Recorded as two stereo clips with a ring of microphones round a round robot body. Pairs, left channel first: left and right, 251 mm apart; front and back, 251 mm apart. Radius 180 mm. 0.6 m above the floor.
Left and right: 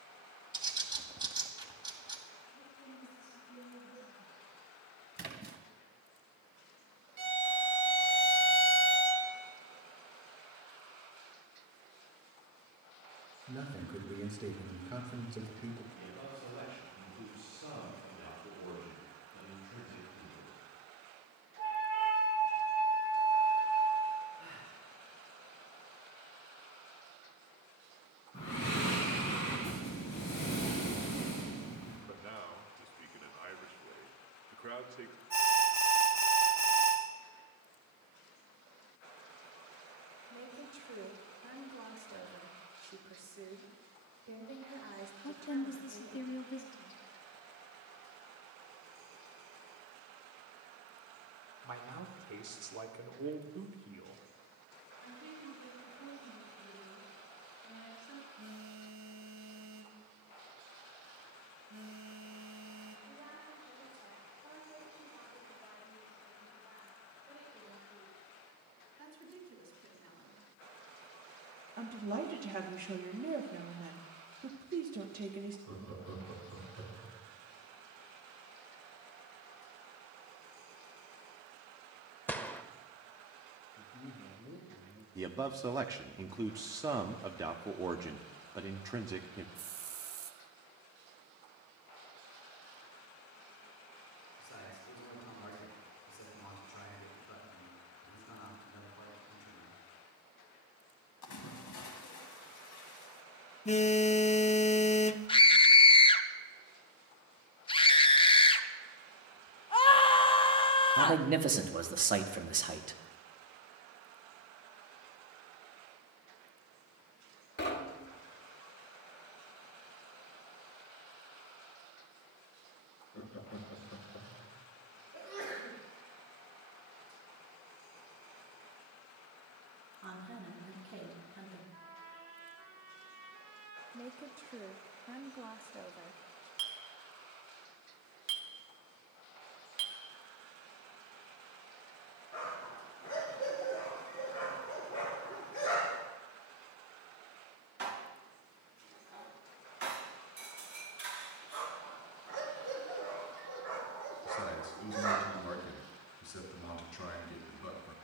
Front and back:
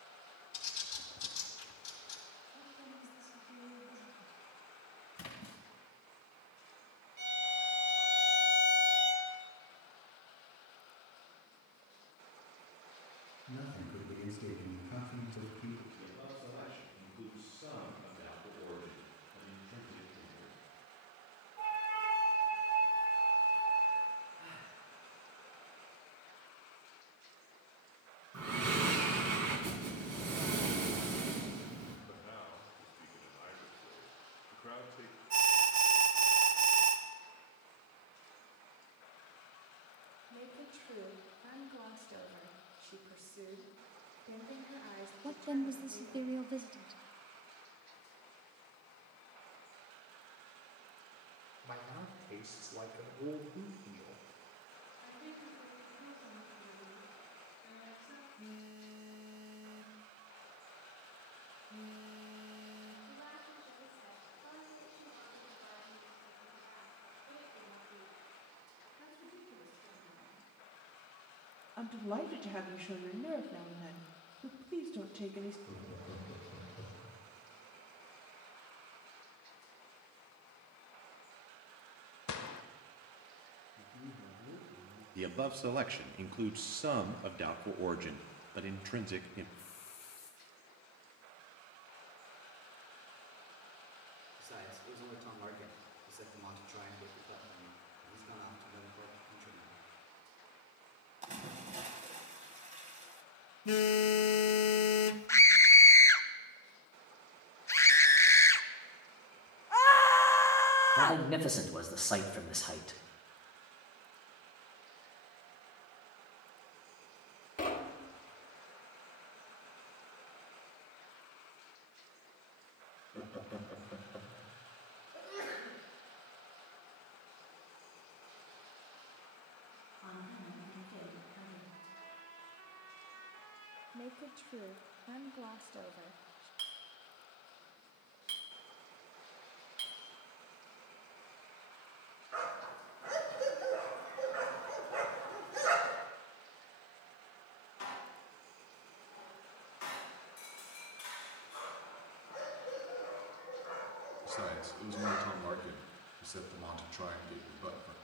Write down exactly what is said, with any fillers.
Nothing could reinstate the confidence of the people. The Apostles' election includes some of doubtful origin, an intrinsic people. But now, to speak in an Irish way, the crowd takes. Make it true, unglossed over. She pursued, bending her eyes. What then was this ethereal visitant? My mouth tastes like an old boot heel. I think it's a proposal for you, and I accept it. That's ridiculous, I'm delighted to have you show your nerve now and then, but please don't take any... The above selection includes some of doubtful origin, but intrinsic... In Besides, he's only Tom Larkin. He said he wants to try and get the button, and he's gone on to another play country. How magnificent was the sight from this height. Make it true, unglossed over. Besides, it was only Tom Larkin who set them on to try and get your butt.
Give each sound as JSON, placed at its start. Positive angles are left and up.
{"t": 0.5, "sound": "a bird", "azimuth_deg": -15, "distance_m": 2.0}
{"t": 2.5, "sound": "a woman speaking", "azimuth_deg": 135, "distance_m": 7.5}
{"t": 5.2, "sound": "a splash", "azimuth_deg": -40, "distance_m": 2.5}
{"t": 7.2, "sound": "a violin", "azimuth_deg": -120, "distance_m": 1.9}
{"t": 13.5, "sound": "a man speaking", "azimuth_deg": -20, "distance_m": 4.5}
{"t": 15.9, "sound": "a man speaking", "azimuth_deg": -110, "distance_m": 6.5}
{"t": 21.6, "sound": "a flute", "azimuth_deg": -160, "distance_m": 1.5}
{"t": 24.4, "sound": "a gasp", "azimuth_deg": -145, "distance_m": 5.0}
{"t": 28.3, "sound": "breathing", "azimuth_deg": 165, "distance_m": 4.0}
{"t": 32.1, "sound": "a man speaking", "azimuth_deg": -70, "distance_m": 2.0}
{"t": 35.3, "sound": "an alarm", "azimuth_deg": -160, "distance_m": 1.1}
{"t": 40.3, "sound": "a woman speaking", "azimuth_deg": -135, "distance_m": 2.0}
{"t": 45.2, "sound": "a woman speaking", "azimuth_deg": 110, "distance_m": 0.9}
{"t": 51.6, "sound": "a man speaking", "azimuth_deg": -120, "distance_m": 1.5}
{"t": 55.0, "sound": "a woman speaking", "azimuth_deg": -115, "distance_m": 6.5}
{"t": 58.4, "sound": "a phone buzzing", "azimuth_deg": -115, "distance_m": 1.5}
{"t": 63.1, "sound": "a woman speaking", "azimuth_deg": -165, "distance_m": 3.5}
{"t": 69.0, "sound": "a woman speaking", "azimuth_deg": -80, "distance_m": 5.5}
{"t": 71.8, "sound": "a woman speaking", "azimuth_deg": -100, "distance_m": 1.4}
{"t": 75.7, "sound": "laughter", "azimuth_deg": -80, "distance_m": 5.5}
{"t": 82.3, "sound": "a gunshot", "azimuth_deg": 5, "distance_m": 1.2}
{"t": 83.8, "sound": "a man speaking", "azimuth_deg": -155, "distance_m": 2.0}
{"t": 85.2, "sound": "a man speaking", "azimuth_deg": -160, "distance_m": 0.7}
{"t": 89.5, "sound": "a hiss", "azimuth_deg": -70, "distance_m": 0.8}
{"t": 94.4, "sound": "a man speaking", "azimuth_deg": 135, "distance_m": 5.0}
{"t": 101.2, "sound": "a splash", "azimuth_deg": 115, "distance_m": 1.5}
{"t": 103.7, "sound": "a phone buzzing", "azimuth_deg": 25, "distance_m": 0.6}
{"t": 105.3, "sound": "a scream", "azimuth_deg": 60, "distance_m": 0.6}
{"t": 111.0, "sound": "a man speaking", "azimuth_deg": -85, "distance_m": 1.2}
{"t": 117.6, "sound": "knocking", "azimuth_deg": 55, "distance_m": 1.4}
{"t": 123.1, "sound": "laughter", "azimuth_deg": 85, "distance_m": 1.6}
{"t": 125.1, "sound": "a sneeze", "azimuth_deg": -135, "distance_m": 6.0}
{"t": 130.0, "sound": "a woman speaking", "azimuth_deg": -55, "distance_m": 7.0}
{"t": 131.7, "sound": "a trumpet", "azimuth_deg": -150, "distance_m": 2.5}
{"t": 133.9, "sound": "a woman speaking", "azimuth_deg": -160, "distance_m": 0.7}
{"t": 136.6, "sound": "a clink", "azimuth_deg": -130, "distance_m": 0.8}
{"t": 142.3, "sound": "a dog barking", "azimuth_deg": 170, "distance_m": 3.0}
{"t": 147.8, "sound": "dishes clattering", "azimuth_deg": -45, "distance_m": 6.0}
{"t": 151.5, "sound": "a dog barking", "azimuth_deg": -70, "distance_m": 7.0}
{"t": 154.2, "sound": "a man speaking", "azimuth_deg": 115, "distance_m": 3.5}